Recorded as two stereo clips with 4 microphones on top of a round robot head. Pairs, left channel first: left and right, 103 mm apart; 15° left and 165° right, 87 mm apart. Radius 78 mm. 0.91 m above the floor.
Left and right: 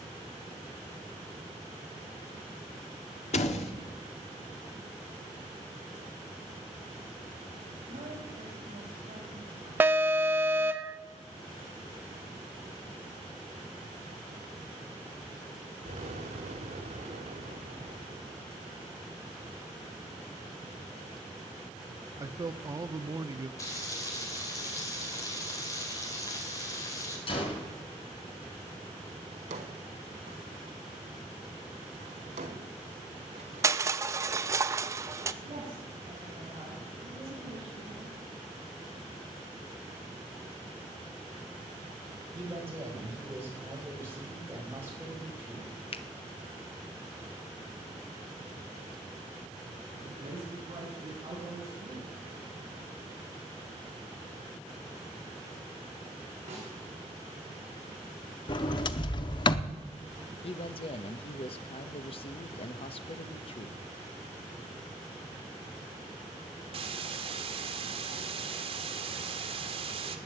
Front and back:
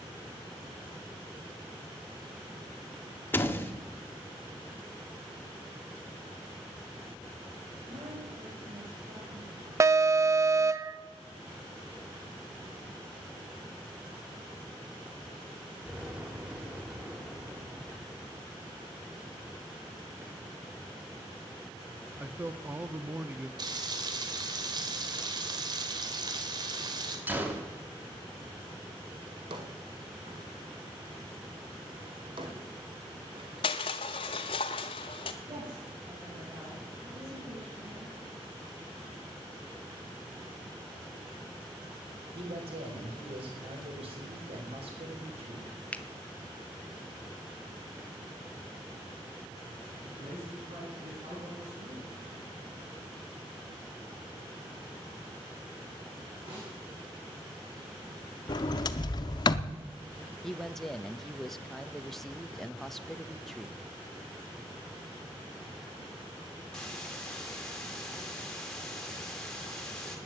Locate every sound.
3.3 s a door slam: 80° left, 1.6 m
7.9 s a woman speaking: 125° right, 5 m
9.8 s an alarm: 145° right, 0.9 m
15.8 s an explosion: 85° right, 1.8 m
22.2 s a man speaking: 110° right, 0.6 m
23.6 s frying: 155° left, 2.5 m
27.3 s a gunshot: 125° left, 2.5 m
29.3 s a drawer: 120° right, 1.5 m
33.6 s crushing: 25° right, 0.8 m
35.4 s a woman speaking: 135° right, 9 m
42.4 s a man speaking: 160° right, 4 m
45.9 s a finger snap: 85° left, 1.0 m
50.0 s a man speaking: 140° right, 10 m
56.5 s a snare drum: 120° right, 8 m
58.5 s a sliding door: 50° left, 0.6 m
60.4 s a man speaking: 100° left, 0.9 m
66.7 s a hiss: 70° right, 1.5 m